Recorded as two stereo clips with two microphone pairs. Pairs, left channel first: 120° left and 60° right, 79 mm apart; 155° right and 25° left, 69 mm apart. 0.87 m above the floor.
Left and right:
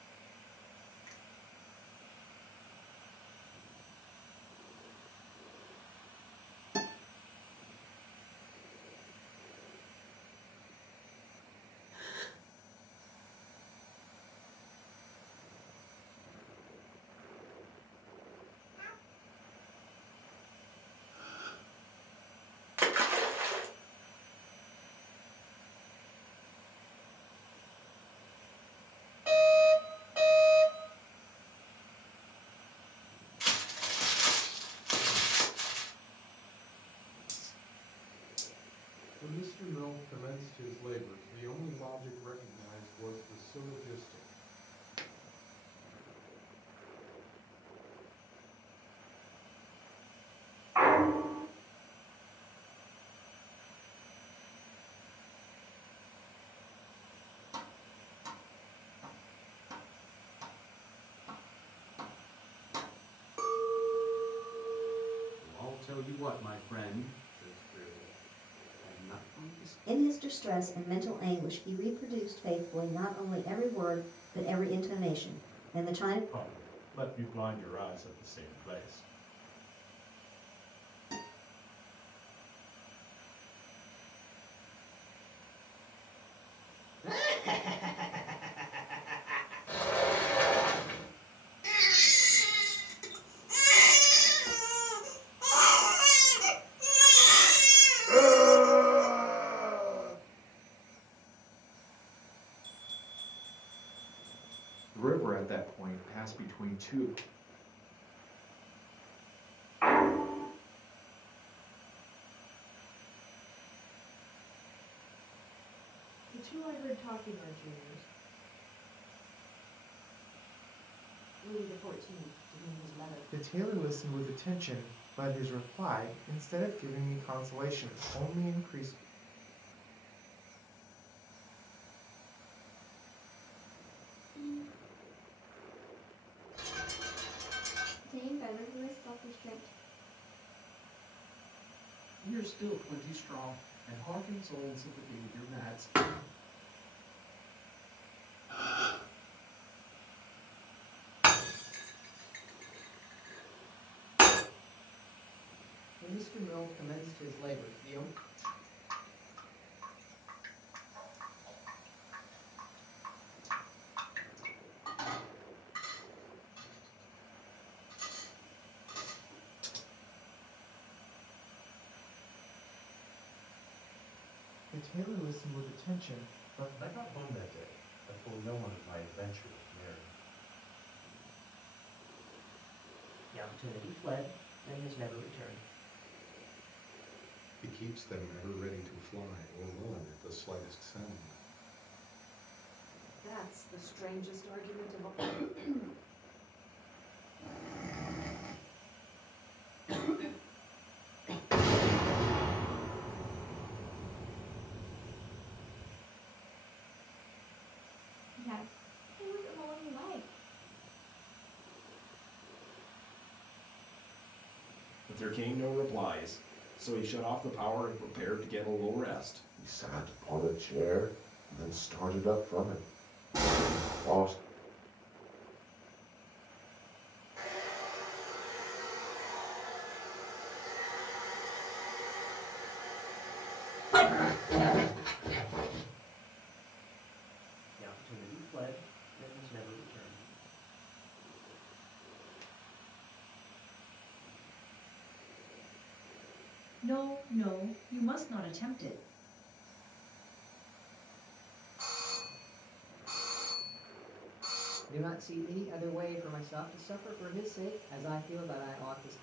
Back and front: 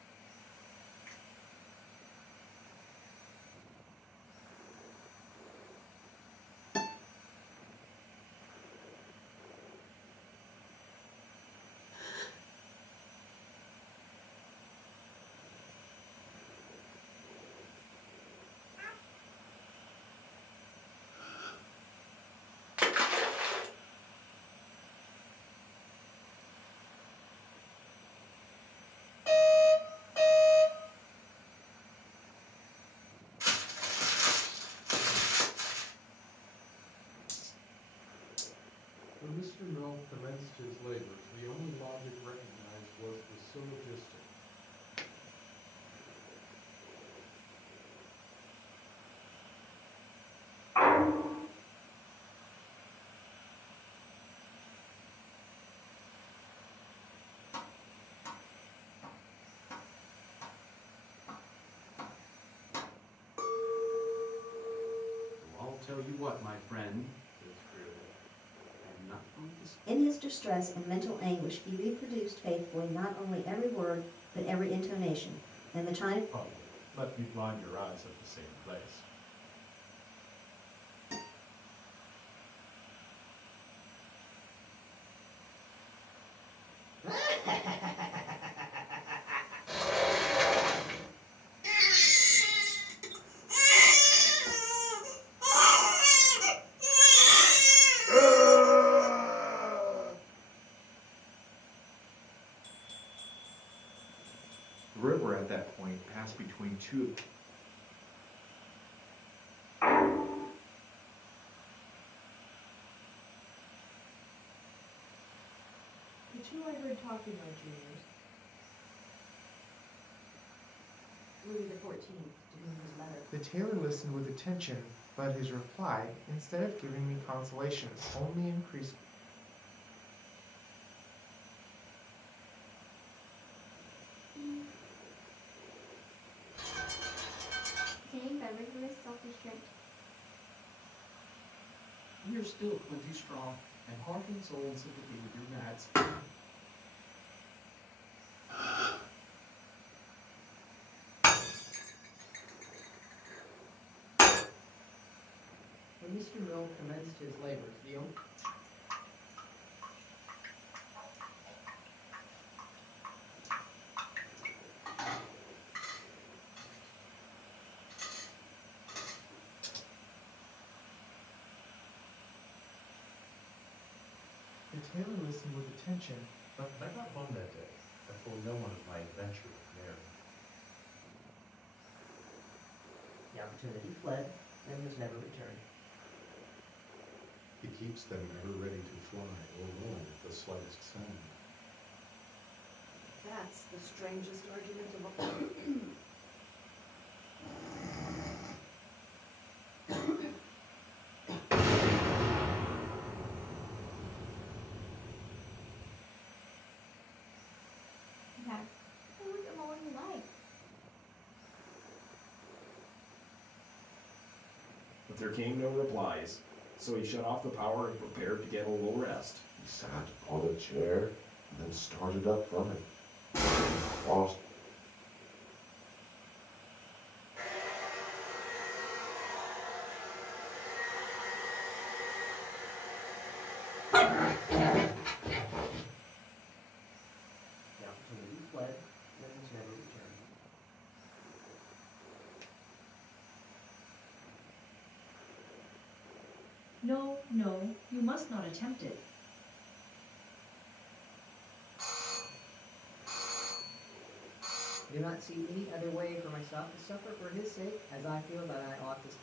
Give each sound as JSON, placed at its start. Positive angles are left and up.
{"t": 1.1, "sound": "a finger snap", "azimuth_deg": 155, "distance_m": 1.2}
{"t": 6.8, "sound": "a guitar", "azimuth_deg": -90, "distance_m": 0.9}
{"t": 11.9, "sound": "a gasp", "azimuth_deg": -120, "distance_m": 0.8}
{"t": 18.8, "sound": "a child speaking", "azimuth_deg": 110, "distance_m": 0.9}
{"t": 21.1, "sound": "a gasp", "azimuth_deg": -115, "distance_m": 0.7}
{"t": 22.8, "sound": "a splash", "azimuth_deg": -30, "distance_m": 0.7}
{"t": 29.3, "sound": "an alarm", "azimuth_deg": -120, "distance_m": 1.8}
{"t": 33.4, "sound": "crumpling", "azimuth_deg": 30, "distance_m": 1.0}
{"t": 37.3, "sound": "a dropped coin", "azimuth_deg": -100, "distance_m": 1.2}
{"t": 39.2, "sound": "a man speaking", "azimuth_deg": 180, "distance_m": 0.8}
{"t": 45.0, "sound": "a finger snap", "azimuth_deg": -75, "distance_m": 0.6}
{"t": 50.8, "sound": "a clunk", "azimuth_deg": -115, "distance_m": 1.4}
{"t": 57.5, "sound": "tapping", "azimuth_deg": -100, "distance_m": 0.6}
{"t": 63.4, "sound": "a clink", "azimuth_deg": -15, "distance_m": 0.6}
{"t": 65.4, "sound": "a man speaking", "azimuth_deg": 130, "distance_m": 1.6}
{"t": 69.9, "sound": "a woman speaking", "azimuth_deg": -75, "distance_m": 1.1}
{"t": 76.3, "sound": "a man speaking", "azimuth_deg": 70, "distance_m": 1.5}
{"t": 81.1, "sound": "a guitar", "azimuth_deg": -25, "distance_m": 1.2}
{"t": 87.0, "sound": "laughter", "azimuth_deg": 35, "distance_m": 0.8}
{"t": 89.7, "sound": "a sliding door", "azimuth_deg": 115, "distance_m": 0.6}
{"t": 91.6, "sound": "a baby crying", "azimuth_deg": 70, "distance_m": 1.0}
{"t": 98.1, "sound": "a shout", "azimuth_deg": -125, "distance_m": 1.1}
{"t": 102.6, "sound": "a bell", "azimuth_deg": -80, "distance_m": 0.9}
{"t": 105.0, "sound": "a man speaking", "azimuth_deg": 85, "distance_m": 0.7}
{"t": 107.2, "sound": "a finger snap", "azimuth_deg": -5, "distance_m": 0.9}
{"t": 109.8, "sound": "a clunk", "azimuth_deg": -165, "distance_m": 0.5}
{"t": 116.3, "sound": "a woman speaking", "azimuth_deg": 150, "distance_m": 1.6}
{"t": 121.4, "sound": "a woman speaking", "azimuth_deg": -40, "distance_m": 0.9}
{"t": 123.3, "sound": "a man speaking", "azimuth_deg": -45, "distance_m": 0.6}
{"t": 128.0, "sound": "chopping", "azimuth_deg": -120, "distance_m": 0.9}
{"t": 134.3, "sound": "a ringtone", "azimuth_deg": 125, "distance_m": 1.1}
{"t": 136.5, "sound": "a bird", "azimuth_deg": -15, "distance_m": 1.0}
{"t": 138.0, "sound": "a woman speaking", "azimuth_deg": 115, "distance_m": 0.6}
{"t": 142.2, "sound": "a woman speaking", "azimuth_deg": -115, "distance_m": 1.6}
{"t": 145.9, "sound": "a thud", "azimuth_deg": -120, "distance_m": 0.5}
{"t": 148.5, "sound": "a gasp", "azimuth_deg": 75, "distance_m": 1.5}
{"t": 151.2, "sound": "breaking glass", "azimuth_deg": -115, "distance_m": 1.0}
{"t": 156.0, "sound": "a man speaking", "azimuth_deg": 45, "distance_m": 0.8}
{"t": 158.2, "sound": "a running tap", "azimuth_deg": -20, "distance_m": 1.1}
{"t": 164.8, "sound": "dishes clattering", "azimuth_deg": 125, "distance_m": 1.3}
{"t": 169.6, "sound": "scissors", "azimuth_deg": -110, "distance_m": 0.7}
{"t": 174.7, "sound": "a man speaking", "azimuth_deg": -75, "distance_m": 1.2}
{"t": 176.8, "sound": "a man speaking", "azimuth_deg": 140, "distance_m": 1.3}
{"t": 183.3, "sound": "a man speaking", "azimuth_deg": 10, "distance_m": 1.3}
{"t": 187.6, "sound": "a man speaking", "azimuth_deg": 40, "distance_m": 0.8}
{"t": 193.2, "sound": "a woman speaking", "azimuth_deg": 75, "distance_m": 0.9}
{"t": 195.2, "sound": "a cough", "azimuth_deg": -165, "distance_m": 0.6}
{"t": 201.5, "sound": "an explosion", "azimuth_deg": 75, "distance_m": 1.1}
{"t": 208.4, "sound": "a woman speaking", "azimuth_deg": -120, "distance_m": 0.8}
{"t": 215.1, "sound": "a man speaking", "azimuth_deg": 35, "distance_m": 1.2}
{"t": 219.6, "sound": "a man speaking", "azimuth_deg": -105, "distance_m": 0.9}
{"t": 223.3, "sound": "an explosion", "azimuth_deg": -100, "distance_m": 0.9}
{"t": 227.4, "sound": "a hair dryer", "azimuth_deg": -30, "distance_m": 1.0}
{"t": 233.9, "sound": "a dog barking", "azimuth_deg": 135, "distance_m": 1.0}
{"t": 237.8, "sound": "a man speaking", "azimuth_deg": -150, "distance_m": 0.6}
{"t": 242.4, "sound": "a finger snap", "azimuth_deg": 70, "distance_m": 0.6}
{"t": 246.8, "sound": "a woman speaking", "azimuth_deg": 145, "distance_m": 1.7}
{"t": 251.8, "sound": "a doorbell", "azimuth_deg": -60, "distance_m": 1.1}
{"t": 254.9, "sound": "a man speaking", "azimuth_deg": -110, "distance_m": 0.6}